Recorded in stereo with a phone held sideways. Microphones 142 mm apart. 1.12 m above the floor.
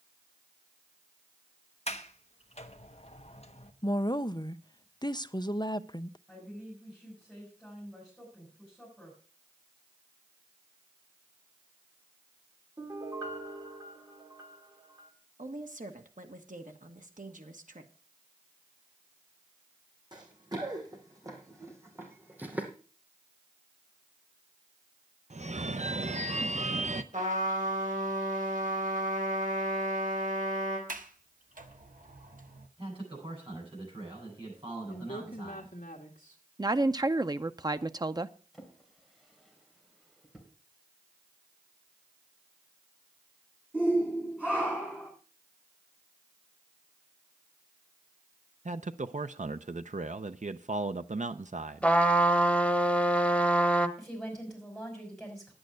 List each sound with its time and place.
1.9 s a sliding door: 50° left (ahead or behind), 1.0 m
3.8 s a woman speaking: 30° left (ahead or behind), 0.5 m
6.3 s a woman speaking: 5° right (ahead or behind), 8 m
12.8 s a piano: 30° right (ahead or behind), 2.5 m
15.4 s a woman speaking: 70° right (ahead or behind), 1.6 m
20.1 s running footsteps: 30° right (ahead or behind), 3 m; by 22.7 s 10° right (ahead or behind), 1.9 m
25.3 s a phone ringing: 55° right (ahead or behind), 0.7 m
27.1 s a trumpet: 65° right (ahead or behind), 4 m
30.9 s a sliding door: 75° right (ahead or behind), 1.2 m
32.8 s a man speaking: 40° right (ahead or behind), 9.5 m
34.9 s a woman speaking: 70° left (ahead or behind), 1.6 m
36.6 s a woman speaking: 30° right (ahead or behind), 0.5 m
38.5 s a drawer: centre (ahead or behind), 2.5 m
43.7 s a shout: 10° right (ahead or behind), 9 m
48.6 s a man speaking: 60° right (ahead or behind), 0.5 m
51.8 s a trumpet: 10° left (ahead or behind), 1.0 m
54.0 s a woman speaking: centre (ahead or behind), 5.5 m